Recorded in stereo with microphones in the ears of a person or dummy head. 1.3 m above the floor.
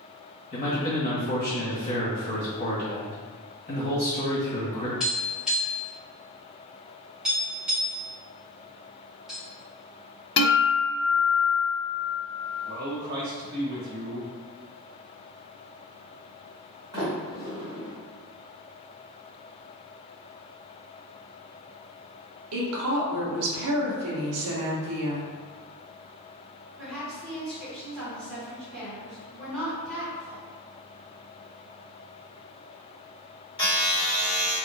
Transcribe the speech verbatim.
It might have been an unfortunate affair for his poor dad, and the whole story threw a quick... Well, Christ be with you. It caught where it was paraffiny, said Anthea. Perhaps the inscriptions on the suffrage banners were not tactful.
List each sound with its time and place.
0.5 s a man speaking: 40° left (ahead or behind), 1.5 m
5.0 s tapping: centre (ahead or behind), 1.8 m
10.4 s a guitar: 25° left (ahead or behind), 1.0 m
12.7 s a man speaking: 50° right (ahead or behind), 0.8 m
16.9 s a sliding door: 15° right (ahead or behind), 1.8 m
22.5 s a woman speaking: 85° right, 1.0 m
26.8 s a woman speaking: 5° left (ahead or behind), 1.6 m
33.6 s a buzzer: 25° left (ahead or behind), 1.5 m